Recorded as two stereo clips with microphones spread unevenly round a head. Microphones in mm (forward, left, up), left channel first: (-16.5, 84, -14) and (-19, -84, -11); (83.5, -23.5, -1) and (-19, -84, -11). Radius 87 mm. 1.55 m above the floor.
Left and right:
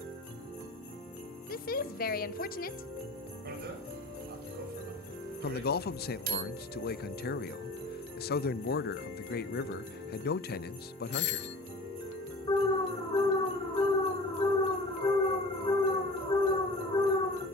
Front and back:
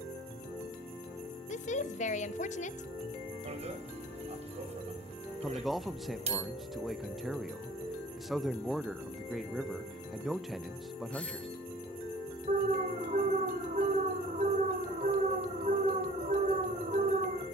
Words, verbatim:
This is very unfortunate. From the Gulf of Saint Lawrence to Lake Ontario, the southern border of the Great River had no tenants but hunters.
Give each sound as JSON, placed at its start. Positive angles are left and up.
{"t": 1.5, "sound": "a woman speaking", "azimuth_deg": 50, "distance_m": 0.8}
{"t": 3.5, "sound": "a bicycle bell", "azimuth_deg": -120, "distance_m": 6.0}
{"t": 5.4, "sound": "a man speaking", "azimuth_deg": 120, "distance_m": 0.5}
{"t": 11.1, "sound": "a doorbell", "azimuth_deg": 115, "distance_m": 0.7}
{"t": 12.5, "sound": "an alarm", "azimuth_deg": 155, "distance_m": 9.0}